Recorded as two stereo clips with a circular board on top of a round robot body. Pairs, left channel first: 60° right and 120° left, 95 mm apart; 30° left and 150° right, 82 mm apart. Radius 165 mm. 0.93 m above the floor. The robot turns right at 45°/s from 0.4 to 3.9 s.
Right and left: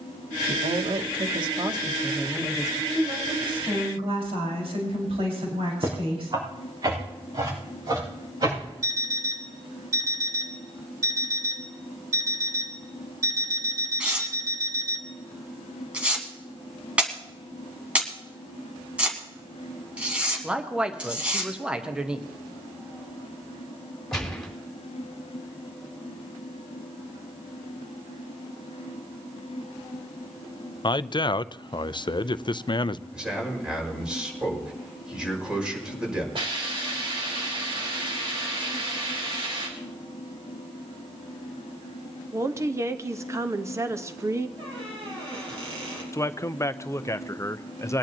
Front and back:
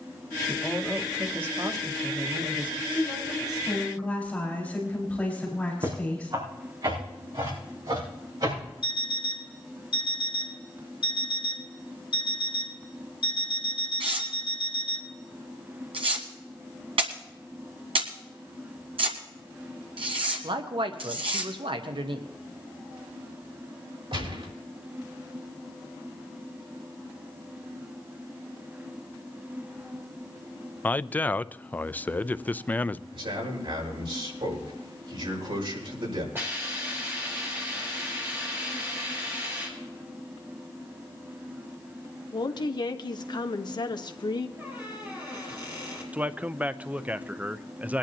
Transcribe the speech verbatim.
The old oak took his foster children under his staring glass eyes and complacent wax face. Like Whitefoot, he was white underneath. I doubt, I said, if this man is... As Adam Adams spoke, he drew closer to the devil. Won't you Yankees come and set us free? So I've come back to look after her, as I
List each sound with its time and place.
0.5 s a woman speaking: 105° left, 1.2 m; by 2.8 s 150° right, 1.2 m
2.9 s a woman speaking: 60° left, 5.5 m; by 6.3 s 105° left, 5.5 m
5.8 s footsteps: 165° left, 4 m; by 8.5 s 170° left, 8 m
8.8 s an alarm clock: 60° left, 1.3 m
14.0 s tearing paper: 160° right, 1.6 m
20.4 s a man speaking: 160° right, 1.2 m
24.1 s a gunshot: 145° right, 4.5 m
30.8 s a man speaking: 35° right, 0.6 m
33.1 s a man speaking: 160° right, 5.5 m
36.4 s a hiss: 150° left, 4.5 m
42.3 s a woman speaking: 60° left, 1.2 m
44.6 s a squeak: 150° left, 5 m
46.1 s a man speaking: 90° right, 0.8 m